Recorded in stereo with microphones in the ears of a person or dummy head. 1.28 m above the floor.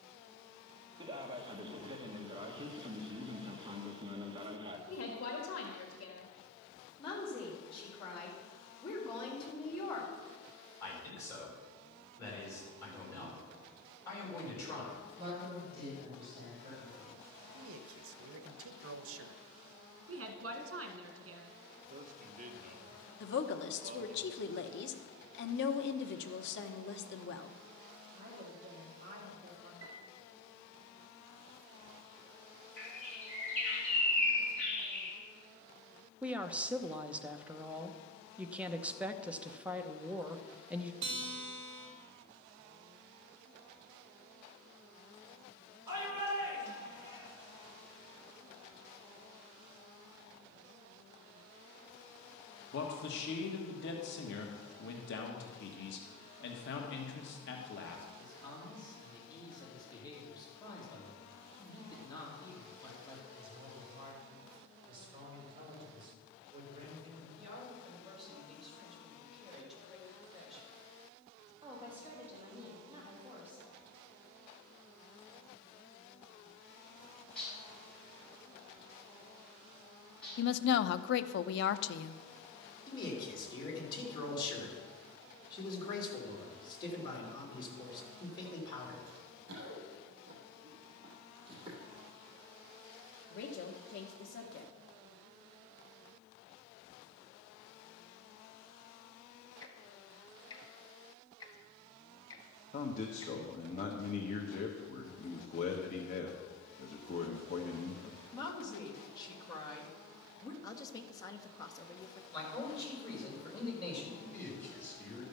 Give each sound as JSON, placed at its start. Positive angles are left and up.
{"t": 1.0, "sound": "a man speaking", "side_deg": -30, "distance_m": 1.4}
{"t": 4.9, "sound": "a woman speaking", "side_deg": 80, "distance_m": 1.3}
{"t": 7.0, "sound": "a woman speaking", "side_deg": 30, "distance_m": 3.5}
{"t": 10.8, "sound": "a man speaking", "side_deg": 15, "distance_m": 5.5}
{"t": 15.2, "sound": "a woman speaking", "side_deg": -30, "distance_m": 4.5}
{"t": 17.5, "sound": "a man speaking", "side_deg": -80, "distance_m": 0.9}
{"t": 20.1, "sound": "a woman speaking", "side_deg": -70, "distance_m": 1.4}
{"t": 21.9, "sound": "a man speaking", "side_deg": -50, "distance_m": 1.2}
{"t": 23.2, "sound": "a woman speaking", "side_deg": 65, "distance_m": 1.2}
{"t": 28.1, "sound": "a woman speaking", "side_deg": -45, "distance_m": 1.9}
{"t": 29.8, "sound": "a piano", "side_deg": -85, "distance_m": 1.9}
{"t": 32.8, "sound": "a bird", "side_deg": 10, "distance_m": 5.0}
{"t": 36.2, "sound": "a woman speaking", "side_deg": -10, "distance_m": 0.8}
{"t": 41.0, "sound": "a guitar", "side_deg": -65, "distance_m": 2.0}
{"t": 45.9, "sound": "a shout", "side_deg": -15, "distance_m": 5.5}
{"t": 52.7, "sound": "a man speaking", "side_deg": 60, "distance_m": 1.4}
{"t": 58.2, "sound": "a man speaking", "side_deg": 25, "distance_m": 3.0}
{"t": 63.3, "sound": "a man speaking", "side_deg": -30, "distance_m": 4.5}
{"t": 67.3, "sound": "a woman speaking", "side_deg": -5, "distance_m": 5.0}
{"t": 71.6, "sound": "a woman speaking", "side_deg": -10, "distance_m": 5.5}
{"t": 77.3, "sound": "dishes clattering", "side_deg": 5, "distance_m": 5.0}
{"t": 80.4, "sound": "a woman speaking", "side_deg": 70, "distance_m": 0.6}
{"t": 82.9, "sound": "a man speaking", "side_deg": 25, "distance_m": 3.0}
{"t": 89.1, "sound": "running footsteps", "side_deg": -60, "distance_m": 2.5}
{"t": 93.3, "sound": "a woman speaking", "side_deg": 65, "distance_m": 1.1}
{"t": 99.6, "sound": "ticking", "side_deg": 25, "distance_m": 1.5}
{"t": 102.7, "sound": "a man speaking", "side_deg": 45, "distance_m": 1.0}
{"t": 108.3, "sound": "a woman speaking", "side_deg": 20, "distance_m": 2.5}
{"t": 110.6, "sound": "a woman speaking", "side_deg": 20, "distance_m": 0.9}
{"t": 112.3, "sound": "a man speaking", "side_deg": 20, "distance_m": 5.5}
{"t": 114.2, "sound": "a man speaking", "side_deg": 10, "distance_m": 5.5}